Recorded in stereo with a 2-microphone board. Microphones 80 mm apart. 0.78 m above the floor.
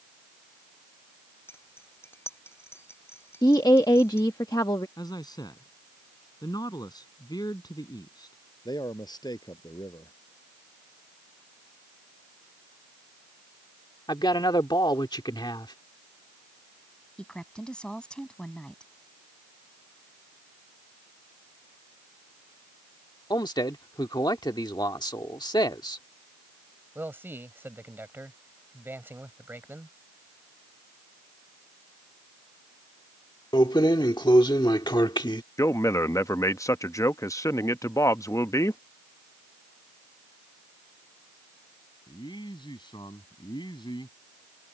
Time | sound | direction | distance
1.5 | cutlery clinking | 30° left (ahead or behind) | ?
3.4 | a woman speaking | 55° left (ahead or behind) | ?
5.0 | a man speaking | 55° left (ahead or behind) | ?
8.7 | a man speaking | 55° left (ahead or behind) | ?
14.1 | a man speaking | 65° left (ahead or behind) | ?
17.2 | a woman speaking | 10° left (ahead or behind) | ?
23.3 | a man speaking | 60° left (ahead or behind) | ?
26.9 | a man speaking | 25° right (ahead or behind) | ?
33.5 | keys jangling | 65° left (ahead or behind) | ?
35.6 | a man speaking | 40° left (ahead or behind) | ?
42.1 | a man speaking | 75° left (ahead or behind) | ?